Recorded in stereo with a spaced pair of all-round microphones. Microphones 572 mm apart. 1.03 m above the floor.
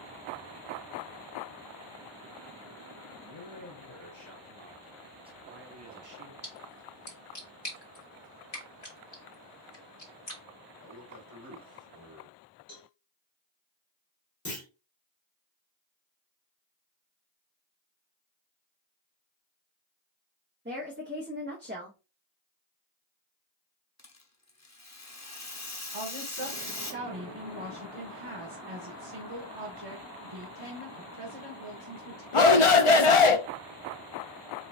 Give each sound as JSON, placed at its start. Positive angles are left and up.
{"t": 3.2, "sound": "a man speaking", "side_deg": 40, "distance_m": 1.2}
{"t": 6.4, "sound": "a splash", "side_deg": 80, "distance_m": 1.5}
{"t": 10.8, "sound": "a man speaking", "side_deg": -40, "distance_m": 2.5}
{"t": 12.7, "sound": "a cowbell", "side_deg": 65, "distance_m": 2.0}
{"t": 14.4, "sound": "a clunk", "side_deg": 25, "distance_m": 1.1}
{"t": 20.6, "sound": "a woman speaking", "side_deg": -20, "distance_m": 1.3}
{"t": 24.0, "sound": "a rattle", "side_deg": 30, "distance_m": 0.7}
{"t": 25.9, "sound": "a woman speaking", "side_deg": -65, "distance_m": 1.1}
{"t": 32.3, "sound": "a shout", "side_deg": 60, "distance_m": 0.7}